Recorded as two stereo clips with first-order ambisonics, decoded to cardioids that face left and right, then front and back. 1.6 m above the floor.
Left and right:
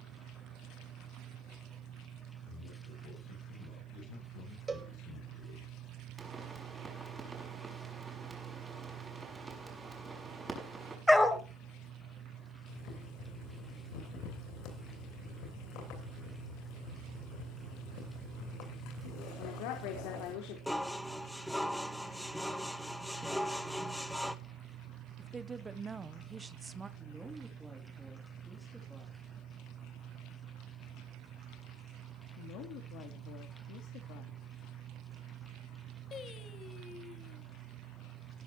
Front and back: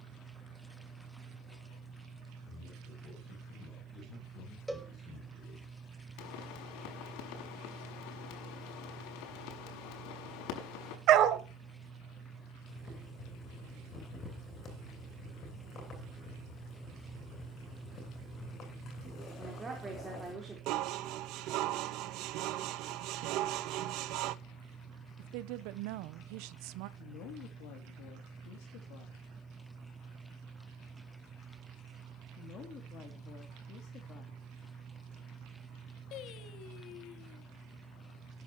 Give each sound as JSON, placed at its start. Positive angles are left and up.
{"t": 2.5, "sound": "a man speaking", "azimuth_deg": 50, "distance_m": 7.5}
{"t": 4.7, "sound": "a cowbell", "azimuth_deg": -100, "distance_m": 1.4}
{"t": 6.2, "sound": "a pop", "azimuth_deg": -15, "distance_m": 6.0}
{"t": 11.1, "sound": "a dog barking", "azimuth_deg": 175, "distance_m": 1.8}
{"t": 12.7, "sound": "boiling", "azimuth_deg": 60, "distance_m": 9.5}
{"t": 19.4, "sound": "a woman speaking", "azimuth_deg": 105, "distance_m": 4.5}
{"t": 20.7, "sound": "dishes clattering", "azimuth_deg": 180, "distance_m": 1.1}
{"t": 25.2, "sound": "a woman speaking", "azimuth_deg": -165, "distance_m": 1.0}
{"t": 27.0, "sound": "a woman speaking", "azimuth_deg": -10, "distance_m": 3.0}
{"t": 32.4, "sound": "a woman speaking", "azimuth_deg": 60, "distance_m": 2.5}
{"t": 36.1, "sound": "singing", "azimuth_deg": 30, "distance_m": 2.0}